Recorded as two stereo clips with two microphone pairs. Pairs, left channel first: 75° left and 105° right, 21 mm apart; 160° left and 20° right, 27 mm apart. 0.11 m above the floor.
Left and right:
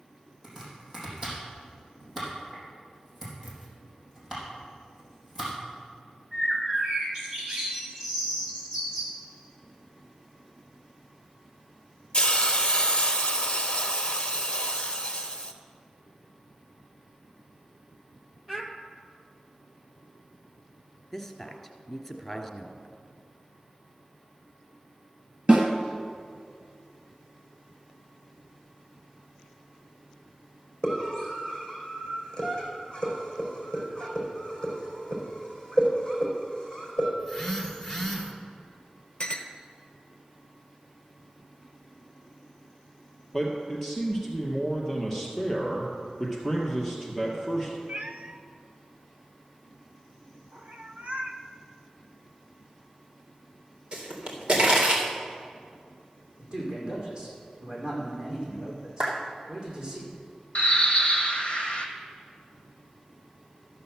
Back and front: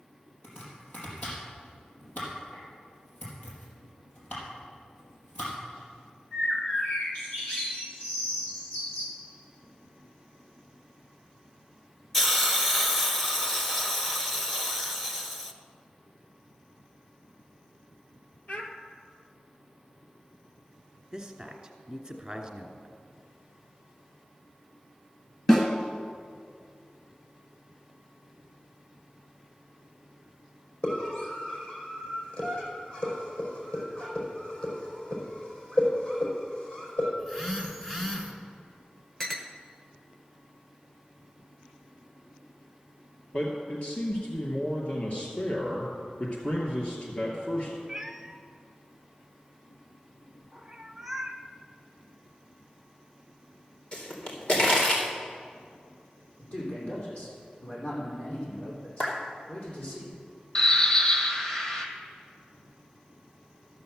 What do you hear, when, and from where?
0.4 s chopping: 175° left, 4 m
6.3 s a bird: straight behind, 4.5 m
12.1 s a hiss: 85° left, 0.9 m
18.5 s a child speaking: 165° left, 1.8 m
21.1 s a man speaking: 5° left, 1.2 m
25.5 s a snare drum: 130° right, 2.0 m
30.8 s a scream: 130° left, 5 m
37.2 s a phone buzzing: 120° left, 1.5 m
39.2 s a clink: 90° left, 1.1 m
43.3 s a man speaking: 145° left, 2 m
47.9 s a cat meowing: 105° right, 0.9 m
53.9 s a pop: 160° right, 3.5 m
56.4 s a man speaking: 165° right, 5 m
59.0 s a clap: 165° right, 3 m
60.5 s a bird: 105° left, 1.5 m